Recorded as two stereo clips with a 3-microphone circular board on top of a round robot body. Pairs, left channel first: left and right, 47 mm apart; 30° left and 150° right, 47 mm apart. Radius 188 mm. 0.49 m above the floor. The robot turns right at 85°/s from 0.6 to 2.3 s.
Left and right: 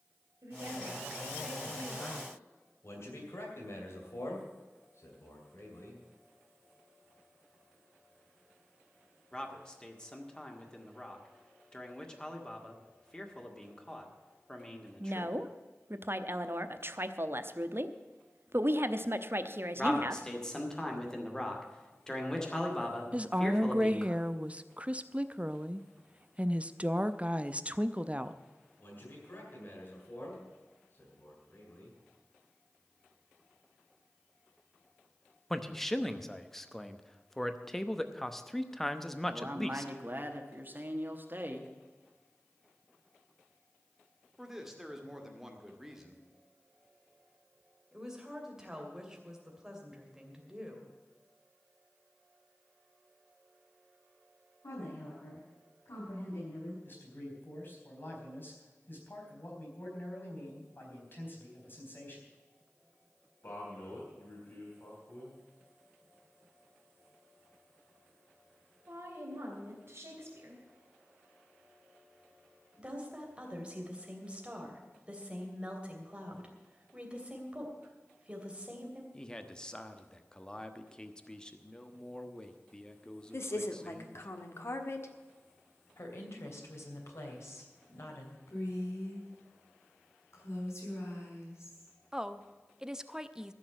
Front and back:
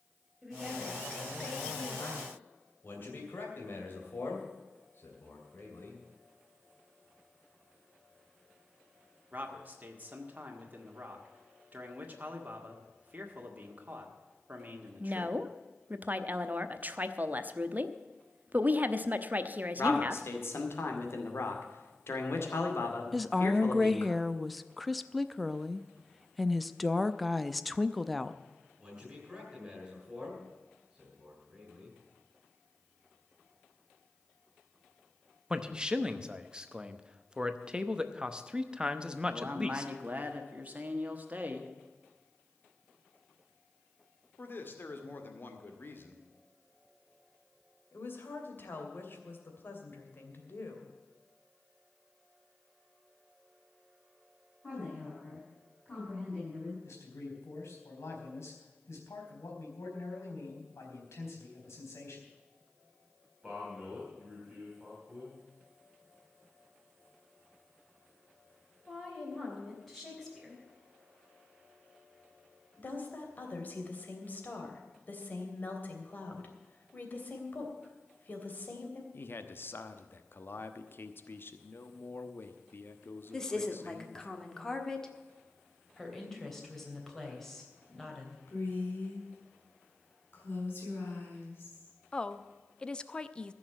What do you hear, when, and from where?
0.4 s a woman speaking: 65° right, 3 m; by 2.4 s 80° left, 3 m
2.8 s a man speaking: 70° left, 2.5 m
9.3 s a man speaking: 160° left, 1.9 m
15.0 s a woman speaking: 110° right, 1.0 m
19.8 s a man speaking: 15° left, 2.5 m
23.1 s a woman speaking: 60° right, 0.7 m
28.8 s a man speaking: 130° left, 7 m
35.5 s a man speaking: 165° left, 1.2 m
39.3 s a man speaking: 110° right, 1.7 m
44.4 s a man speaking: 10° right, 2 m
47.9 s a woman speaking: 10° right, 2.5 m
54.6 s a woman speaking: 105° left, 7 m
56.8 s a man speaking: 45° left, 4 m
63.4 s a man speaking: 120° left, 3.5 m
68.9 s a woman speaking: 55° right, 3 m
72.8 s a woman speaking: 20° right, 3 m
79.1 s a man speaking: 20° left, 1.2 m
83.3 s a woman speaking: 105° left, 1.8 m
86.0 s a woman speaking: 115° left, 3 m
88.5 s a woman speaking: 70° left, 5 m
92.1 s a woman speaking: 25° right, 0.9 m